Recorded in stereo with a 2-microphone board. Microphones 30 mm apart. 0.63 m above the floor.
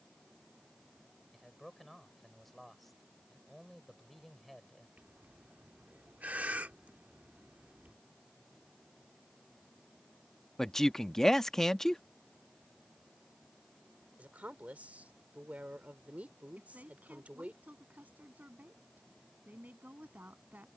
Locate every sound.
1.3 s a man speaking: 5° left (ahead or behind)
5.0 s breathing: 60° right (ahead or behind)
10.6 s a man speaking: 15° left (ahead or behind)
14.2 s a woman speaking: 55° right (ahead or behind)
16.6 s a woman speaking: 75° right (ahead or behind)